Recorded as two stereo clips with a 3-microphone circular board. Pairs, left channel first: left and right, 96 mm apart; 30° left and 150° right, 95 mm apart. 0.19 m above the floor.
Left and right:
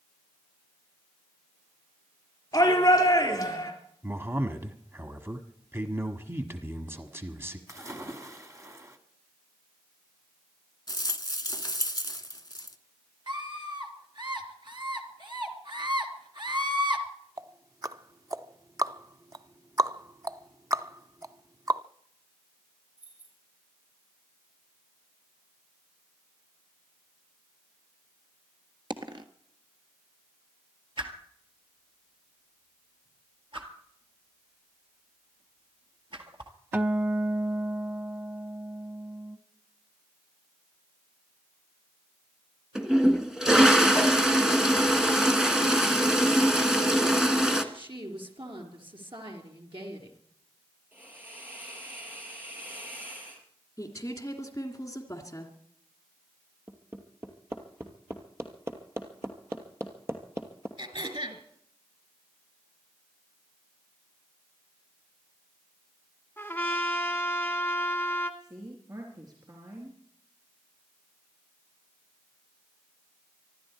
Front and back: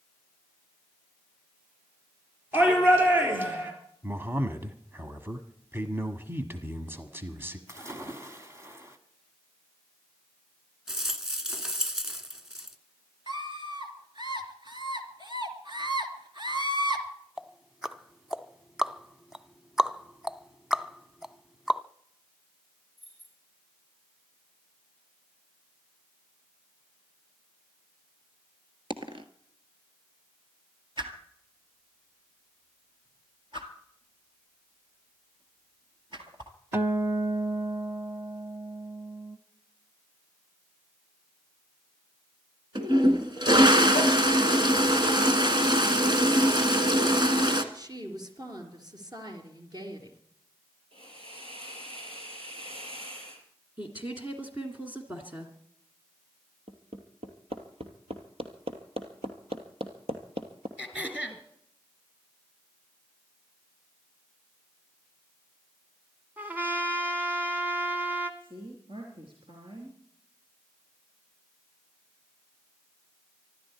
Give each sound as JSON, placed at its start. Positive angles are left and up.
{"t": 2.5, "sound": "a shout", "azimuth_deg": 140, "distance_m": 3.5}
{"t": 4.0, "sound": "a man speaking", "azimuth_deg": -115, "distance_m": 1.3}
{"t": 7.7, "sound": "a splash", "azimuth_deg": -115, "distance_m": 1.3}
{"t": 10.9, "sound": "a rattle", "azimuth_deg": 125, "distance_m": 1.1}
{"t": 13.3, "sound": "a scream", "azimuth_deg": -120, "distance_m": 3.0}
{"t": 17.4, "sound": "ticking", "azimuth_deg": -70, "distance_m": 0.6}
{"t": 23.0, "sound": "keys jangling", "azimuth_deg": -165, "distance_m": 6.0}
{"t": 28.9, "sound": "a dropped coin", "azimuth_deg": -125, "distance_m": 1.5}
{"t": 31.0, "sound": "a whoosh", "azimuth_deg": -115, "distance_m": 2.0}
{"t": 36.7, "sound": "a guitar", "azimuth_deg": -125, "distance_m": 0.8}
{"t": 42.8, "sound": "a toilet flushing", "azimuth_deg": -175, "distance_m": 1.8}
{"t": 47.7, "sound": "a woman speaking", "azimuth_deg": -110, "distance_m": 3.5}
{"t": 50.9, "sound": "a hiss", "azimuth_deg": -160, "distance_m": 5.0}
{"t": 53.8, "sound": "a woman speaking", "azimuth_deg": 140, "distance_m": 2.5}
{"t": 56.7, "sound": "hammering", "azimuth_deg": -155, "distance_m": 2.5}
{"t": 60.8, "sound": "throat clearing", "azimuth_deg": -75, "distance_m": 2.5}
{"t": 66.4, "sound": "a trumpet", "azimuth_deg": 150, "distance_m": 1.8}
{"t": 68.4, "sound": "a woman speaking", "azimuth_deg": -135, "distance_m": 4.0}